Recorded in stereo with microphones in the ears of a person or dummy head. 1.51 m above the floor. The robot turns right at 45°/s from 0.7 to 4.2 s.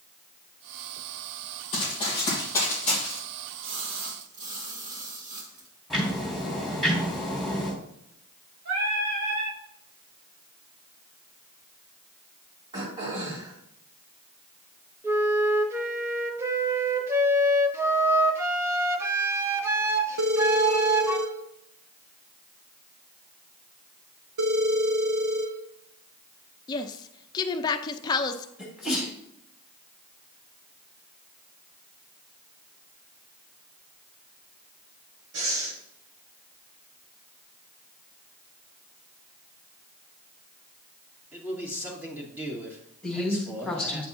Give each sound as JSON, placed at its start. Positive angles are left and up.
{"t": 1.7, "sound": "running footsteps", "side_deg": 45, "distance_m": 3.0}
{"t": 3.6, "sound": "a splash", "side_deg": -70, "distance_m": 2.0}
{"t": 5.9, "sound": "ticking", "side_deg": 0, "distance_m": 3.0}
{"t": 8.7, "sound": "singing", "side_deg": -60, "distance_m": 2.0}
{"t": 12.7, "sound": "throat clearing", "side_deg": -30, "distance_m": 2.5}
{"t": 15.0, "sound": "a flute", "side_deg": -15, "distance_m": 0.8}
{"t": 20.2, "sound": "a phone ringing", "side_deg": -65, "distance_m": 1.3}
{"t": 26.7, "sound": "a woman speaking", "side_deg": 25, "distance_m": 0.6}
{"t": 28.6, "sound": "a sneeze", "side_deg": -5, "distance_m": 2.0}
{"t": 35.3, "sound": "breathing", "side_deg": -75, "distance_m": 4.5}
{"t": 41.3, "sound": "a man speaking", "side_deg": -10, "distance_m": 2.0}
{"t": 43.0, "sound": "a woman speaking", "side_deg": 5, "distance_m": 1.6}